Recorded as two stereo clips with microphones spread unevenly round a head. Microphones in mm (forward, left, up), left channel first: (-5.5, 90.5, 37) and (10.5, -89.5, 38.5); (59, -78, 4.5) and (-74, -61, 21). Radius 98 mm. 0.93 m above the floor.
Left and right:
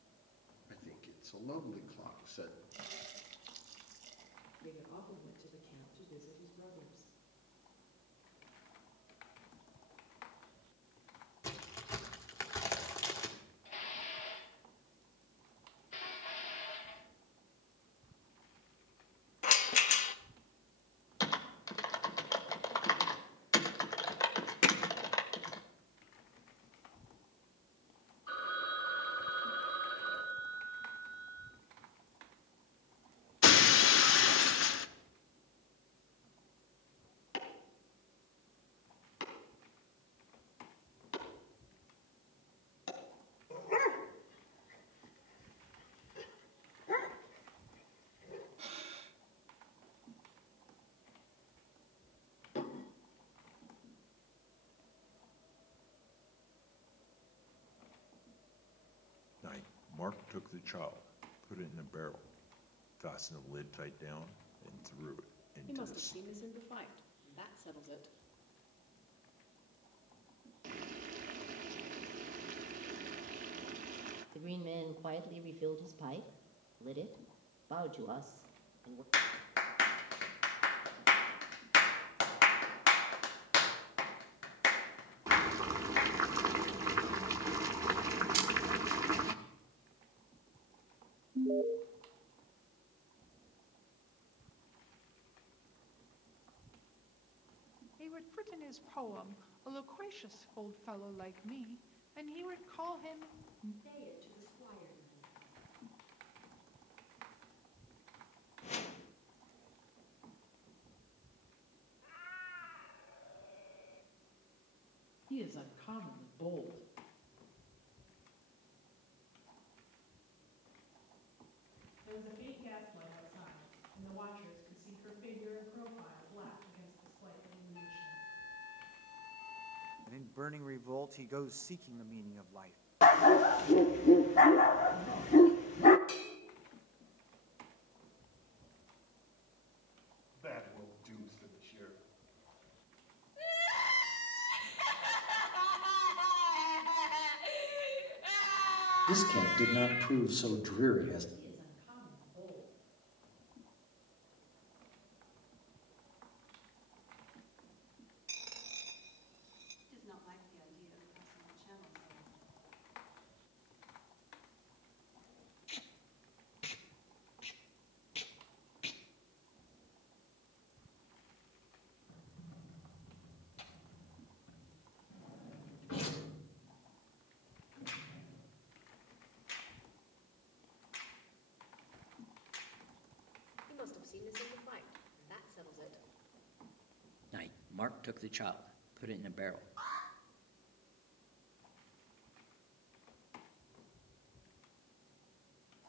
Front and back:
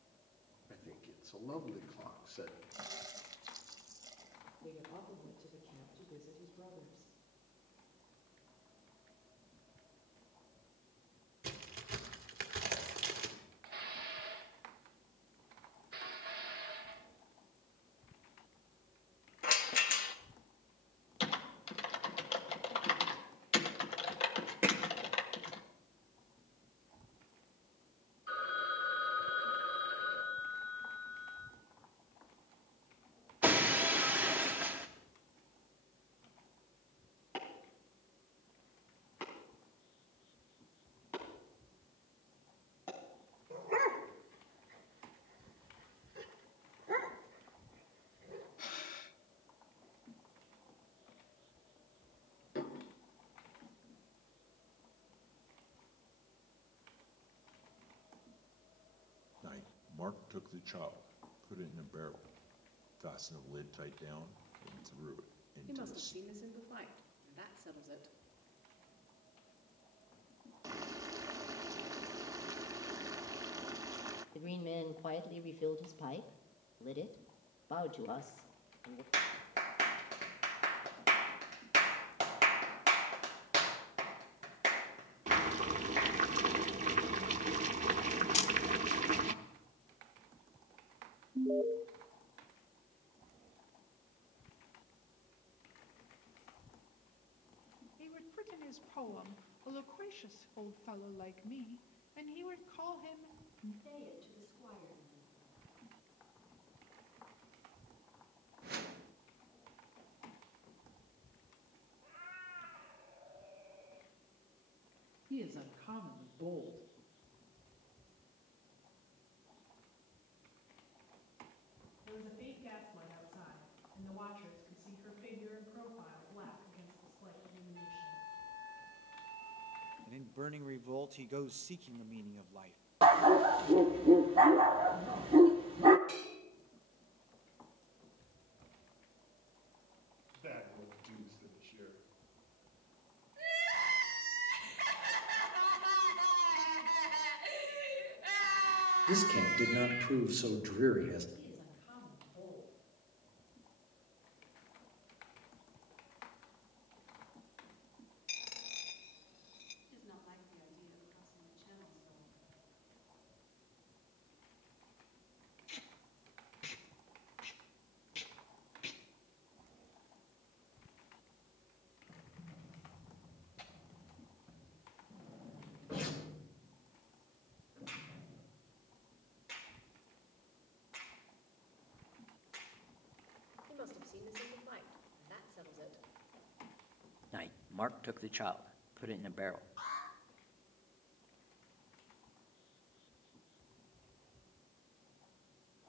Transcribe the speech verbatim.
I think it's a lovely clock, said... They had often went to the camp to visit his brothers. Mark took the child, put it in a barrel, fastened the lid tight down, and threw it into the... He must have seen this in the fight. That settles it. The Green Man quietly refilled his pipe, lit it, bowed to us, and... He would put in his poem, a loquacious old fellow like me, and he would call him Say it to the squire. He is uncommonly bold. There was a faint gaslight outside, and the watchers could see her figure and profile black against the slight illumination. And in burning revolt, he goes seeking the meaning of life. That won't do, said the sheriff. This camp did not prove so dreary as... He is uncommonly bold. He does not like the idea of crossing the channel, sir. He must have seen this in the fight. That settles it. Night, Mark took the child, put it in a barrel.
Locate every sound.
0.7 s a man speaking: 70° left, 3 m; by 2.6 s 40° left, 2 m
2.7 s a crack: 135° right, 1.2 m
4.6 s a woman speaking: 60° left, 3 m
11.4 s a crack: 170° left, 2 m
13.7 s dishes clattering: 150° left, 1.4 m
19.4 s a rattle: 45° left, 0.7 m
21.2 s typing on a keyboard: 25° left, 1.2 m
24.6 s hammering: 95° left, 1.0 m
28.3 s a phone ringing: 25° left, 5 m
33.4 s breaking glass: 100° left, 0.5 m
37.3 s chopping: 75° left, 3 m
43.5 s a dog barking: 145° left, 1.5 m
48.6 s breathing: 25° right, 0.7 m
52.5 s dishes clattering: 40° left, 0.8 m
59.4 s a man speaking: 145° left, 0.8 m
65.7 s a woman speaking: 150° left, 2 m
70.6 s boiling: 130° right, 0.7 m
74.3 s a woman speaking: 35° right, 0.9 m
79.1 s a clap: 115° left, 2 m
85.3 s boiling: 160° right, 1.0 m
88.3 s a camera shutter: 45° right, 1.4 m
91.3 s an alarm: 135° right, 0.9 m
98.0 s a woman speaking: 5° left, 1.0 m
103.8 s a woman speaking: 55° left, 9 m
108.6 s a whoosh: 150° left, 0.8 m
112.0 s a cat meowing: 120° left, 1.4 m
115.3 s a woman speaking: 145° left, 1.7 m
122.0 s a woman speaking: 45° left, 5.5 m
127.8 s a flute: 130° left, 1.4 m
130.1 s a man speaking: 160° right, 0.5 m
133.0 s a dog barking: 140° left, 0.6 m
136.1 s a bell: 85° left, 5.5 m
140.3 s a man speaking: 175° left, 2.5 m
143.4 s crying: 155° left, 3 m
149.1 s a man speaking: 160° left, 2.5 m
151.3 s a woman speaking: 20° right, 5 m
158.3 s a dropped coin: 10° right, 1.4 m
159.8 s a woman speaking: 5° left, 8 m
165.7 s tape being pulled: 40° left, 1.3 m
172.1 s typing on a keyboard: 80° left, 7.5 m
173.6 s tearing paper: 35° left, 3 m
175.1 s a sliding door: 85° left, 6.5 m
177.9 s a crack: 85° left, 3.5 m
183.7 s a woman speaking: 140° left, 3 m
187.3 s a man speaking: 110° right, 0.8 m
189.8 s an alarm: 15° right, 6 m